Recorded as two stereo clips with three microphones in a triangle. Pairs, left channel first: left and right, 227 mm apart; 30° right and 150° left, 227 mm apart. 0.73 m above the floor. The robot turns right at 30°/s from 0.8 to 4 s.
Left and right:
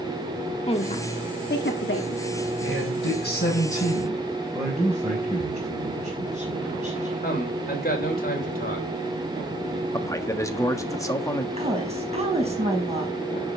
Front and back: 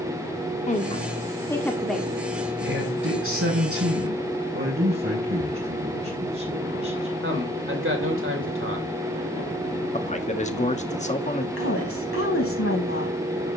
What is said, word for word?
Anyway, take up the baby. And Dick seventeen. Well, I do thank you, Mister Gorge. Come, I've got no time to talk. A pike that is gorged itself on a... Alice, Alice, my love.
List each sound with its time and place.
0.7 s a woman speaking: 25° left, 1.2 m; by 2.2 s 70° left, 1.2 m
2.6 s a man speaking: 115° left, 5 m; by 4.2 s 155° left, 5 m
4.5 s a man speaking: 170° right, 3 m
7.2 s a man speaking: 135° left, 3.5 m
9.9 s a man speaking: 15° left, 1.3 m
11.6 s a woman speaking: 30° right, 4.5 m